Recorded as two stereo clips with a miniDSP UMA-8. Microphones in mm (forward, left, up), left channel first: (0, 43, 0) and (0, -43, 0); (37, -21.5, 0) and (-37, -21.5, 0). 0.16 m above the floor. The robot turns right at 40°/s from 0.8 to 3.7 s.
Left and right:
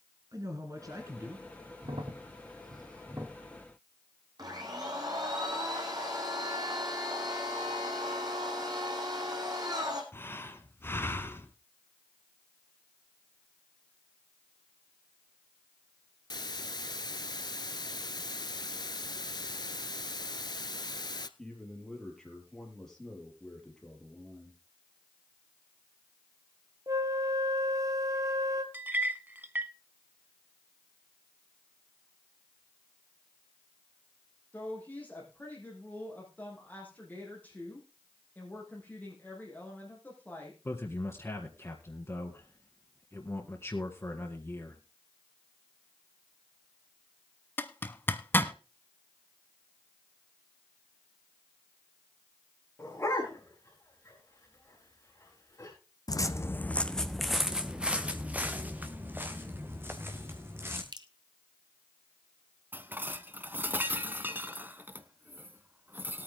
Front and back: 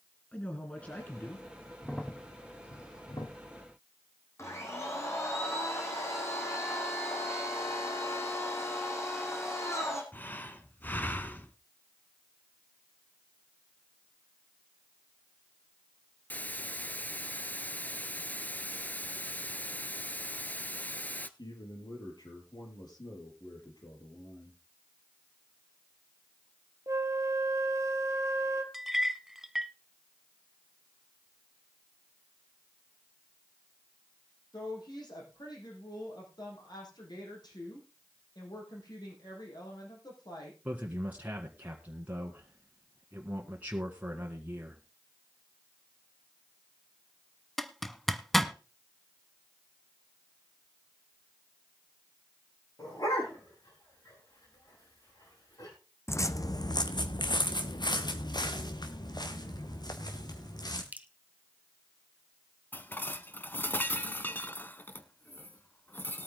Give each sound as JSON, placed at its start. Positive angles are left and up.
{"t": 0.3, "sound": "a man speaking", "azimuth_deg": -70, "distance_m": 2.5}
{"t": 1.8, "sound": "a crack", "azimuth_deg": -85, "distance_m": 1.4}
{"t": 4.4, "sound": "a blender", "azimuth_deg": -50, "distance_m": 3.0}
{"t": 10.1, "sound": "breathing", "azimuth_deg": 50, "distance_m": 1.0}
{"t": 16.3, "sound": "a hiss", "azimuth_deg": 65, "distance_m": 0.7}
{"t": 21.4, "sound": "a man speaking", "azimuth_deg": 10, "distance_m": 4.5}
{"t": 26.9, "sound": "a flute", "azimuth_deg": -135, "distance_m": 1.4}
{"t": 28.7, "sound": "a clink", "azimuth_deg": -105, "distance_m": 0.6}
{"t": 34.5, "sound": "a woman speaking", "azimuth_deg": 20, "distance_m": 5.5}
{"t": 40.6, "sound": "a man speaking", "azimuth_deg": 125, "distance_m": 1.7}
{"t": 47.6, "sound": "a zipper", "azimuth_deg": 85, "distance_m": 0.7}
{"t": 52.8, "sound": "a dog barking", "azimuth_deg": 30, "distance_m": 5.5}
{"t": 56.1, "sound": "footsteps", "azimuth_deg": 50, "distance_m": 0.5}
{"t": 60.9, "sound": "dripping", "azimuth_deg": -115, "distance_m": 1.0}
{"t": 62.7, "sound": "dishes clattering", "azimuth_deg": -40, "distance_m": 0.8}